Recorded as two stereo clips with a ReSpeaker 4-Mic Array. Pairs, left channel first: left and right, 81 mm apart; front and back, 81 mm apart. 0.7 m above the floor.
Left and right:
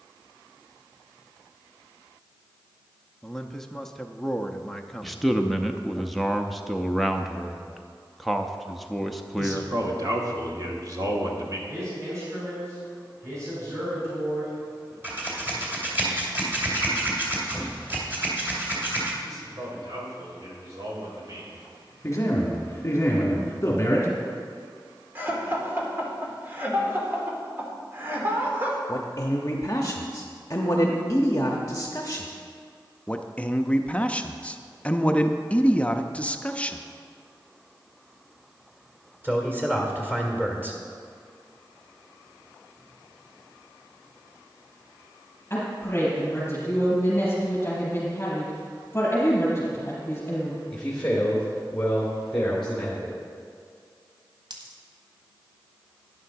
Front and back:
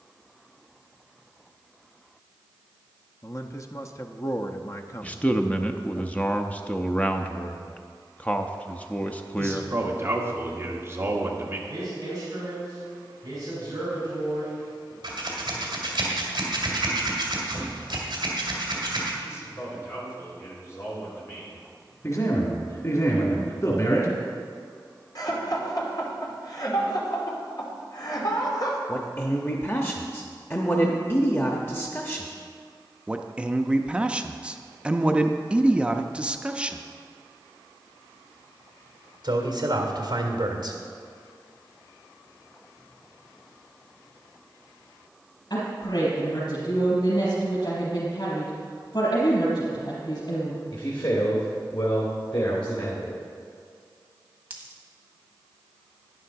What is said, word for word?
Olympus must have roared at my coming. He stood a minute with his arms still around her, coughed, his voice clear. This is probably doubtful, yet it is all one to me. His instruments, his observatory. This is probably doubtful, yet it is all one to me. Examine, examine. They'll bear it. What angry passions, and what an idiotic discussion. What angry passions, and what an idiotic discussion. So he set off to find the birds. At parade the merchant behold the nest in which I had been carried, for every merchant had his own. If he failed, well, there was an end of it.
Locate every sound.
3.2 s a man speaking: 5° left, 0.7 m
5.0 s a man speaking: straight ahead, 0.6 m
9.4 s a man speaking: 125° right, 1.5 m
11.7 s a man speaking: 140° right, 4.5 m
15.0 s scissors: 155° right, 2 m
19.2 s a man speaking: 50° right, 3.5 m
22.0 s a man speaking: 40° left, 1.9 m
25.1 s laughter: 25° right, 2.5 m
28.9 s a man speaking: 55° left, 0.8 m
33.1 s a man speaking: 130° left, 0.5 m
39.2 s a man speaking: 155° right, 1.8 m
45.5 s a woman speaking: 30° left, 4 m
50.7 s a man speaking: 10° left, 2.5 m
54.5 s a dropped coin: 110° right, 1.5 m